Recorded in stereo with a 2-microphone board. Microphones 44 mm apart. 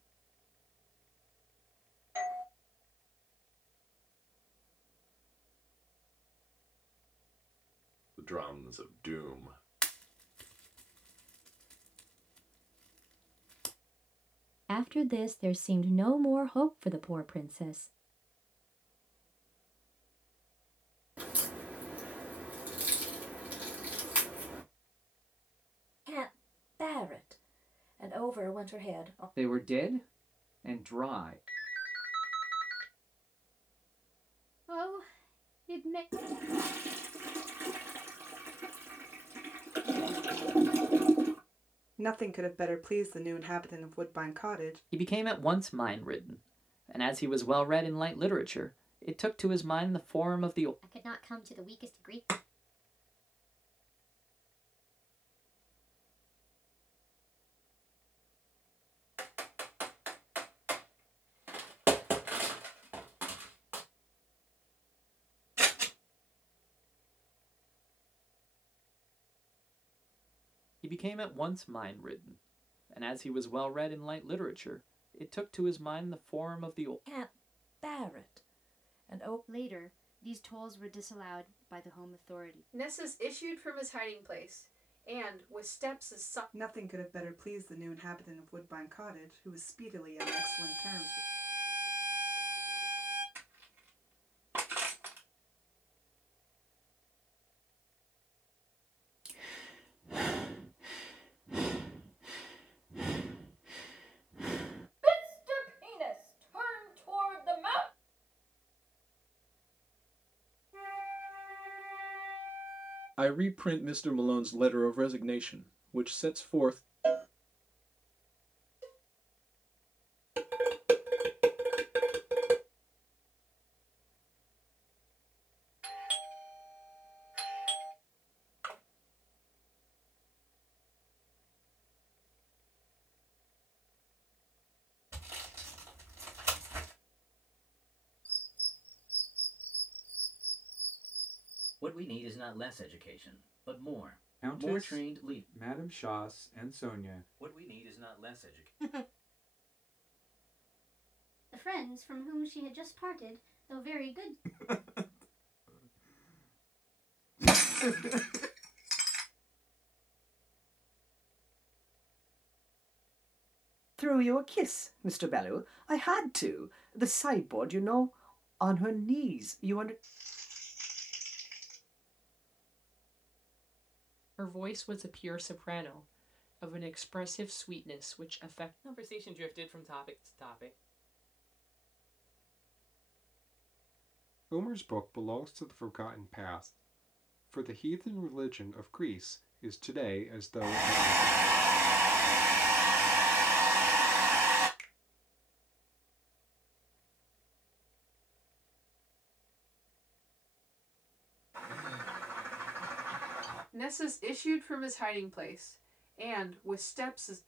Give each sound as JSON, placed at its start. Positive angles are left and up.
{"t": 2.1, "sound": "a doorbell", "side_deg": -55, "distance_m": 2.5}
{"t": 8.2, "sound": "a man speaking", "side_deg": -50, "distance_m": 1.2}
{"t": 9.8, "sound": "a pop", "side_deg": 15, "distance_m": 0.8}
{"t": 14.7, "sound": "a woman speaking", "side_deg": -20, "distance_m": 0.5}
{"t": 21.2, "sound": "a crack", "side_deg": -35, "distance_m": 1.4}
{"t": 26.1, "sound": "a woman speaking", "side_deg": -55, "distance_m": 1.9}
{"t": 29.4, "sound": "a man speaking", "side_deg": -20, "distance_m": 0.6}
{"t": 31.5, "sound": "a ringtone", "side_deg": -35, "distance_m": 1.7}
{"t": 34.7, "sound": "a woman speaking", "side_deg": -40, "distance_m": 0.8}
{"t": 36.1, "sound": "a toilet flushing", "side_deg": -70, "distance_m": 1.2}
{"t": 42.0, "sound": "a woman speaking", "side_deg": -35, "distance_m": 0.9}
{"t": 44.9, "sound": "a man speaking", "side_deg": 10, "distance_m": 0.5}
{"t": 50.8, "sound": "a woman speaking", "side_deg": 0, "distance_m": 1.2}
{"t": 52.3, "sound": "chopping", "side_deg": -65, "distance_m": 1.2}
{"t": 59.2, "sound": "typing on a keyboard", "side_deg": -50, "distance_m": 1.5}
{"t": 65.6, "sound": "scissors", "side_deg": -80, "distance_m": 2.0}
{"t": 70.8, "sound": "a man speaking", "side_deg": 10, "distance_m": 0.5}
{"t": 77.1, "sound": "a woman speaking", "side_deg": 5, "distance_m": 0.7}
{"t": 79.5, "sound": "a woman speaking", "side_deg": 0, "distance_m": 0.9}
{"t": 82.7, "sound": "a woman speaking", "side_deg": -70, "distance_m": 2.5}
{"t": 86.5, "sound": "a woman speaking", "side_deg": -60, "distance_m": 2.0}
{"t": 90.2, "sound": "a violin", "side_deg": -50, "distance_m": 1.7}
{"t": 93.3, "sound": "crushing", "side_deg": -50, "distance_m": 1.8}
{"t": 99.2, "sound": "breathing", "side_deg": -15, "distance_m": 1.4}
{"t": 105.0, "sound": "a shout", "side_deg": -30, "distance_m": 1.5}
{"t": 110.7, "sound": "a flute", "side_deg": -50, "distance_m": 1.2}
{"t": 113.2, "sound": "a man speaking", "side_deg": -25, "distance_m": 0.6}
{"t": 117.0, "sound": "a cowbell", "side_deg": -45, "distance_m": 0.9}
{"t": 118.8, "sound": "a cowbell", "side_deg": -70, "distance_m": 1.6}
{"t": 120.4, "sound": "dishes clattering", "side_deg": -55, "distance_m": 2.0}
{"t": 125.8, "sound": "a doorbell", "side_deg": -30, "distance_m": 2.0}
{"t": 128.6, "sound": "a splash", "side_deg": -55, "distance_m": 1.6}
{"t": 135.1, "sound": "sawing", "side_deg": -75, "distance_m": 2.5}
{"t": 138.2, "sound": "a bird", "side_deg": 35, "distance_m": 0.7}
{"t": 141.8, "sound": "a man speaking", "side_deg": -5, "distance_m": 1.1}
{"t": 144.4, "sound": "a man speaking", "side_deg": 20, "distance_m": 0.7}
{"t": 147.4, "sound": "a man speaking", "side_deg": -75, "distance_m": 2.0}
{"t": 148.8, "sound": "a giggle", "side_deg": 0, "distance_m": 0.7}
{"t": 151.5, "sound": "a woman speaking", "side_deg": -45, "distance_m": 2.0}
{"t": 154.4, "sound": "laughter", "side_deg": 55, "distance_m": 0.9}
{"t": 157.5, "sound": "breaking glass", "side_deg": -10, "distance_m": 1.2}
{"t": 164.0, "sound": "a man speaking", "side_deg": -10, "distance_m": 0.6}
{"t": 170.0, "sound": "crumpling", "side_deg": -75, "distance_m": 2.5}
{"t": 174.4, "sound": "a woman speaking", "side_deg": 5, "distance_m": 0.8}
{"t": 178.8, "sound": "a man speaking", "side_deg": -15, "distance_m": 1.0}
{"t": 184.5, "sound": "a man speaking", "side_deg": 15, "distance_m": 0.8}
{"t": 190.6, "sound": "a hair dryer", "side_deg": -80, "distance_m": 2.5}
{"t": 194.8, "sound": "a finger snap", "side_deg": 5, "distance_m": 0.8}
{"t": 201.5, "sound": "a bird", "side_deg": -55, "distance_m": 2.5}
{"t": 203.7, "sound": "a woman speaking", "side_deg": -55, "distance_m": 2.5}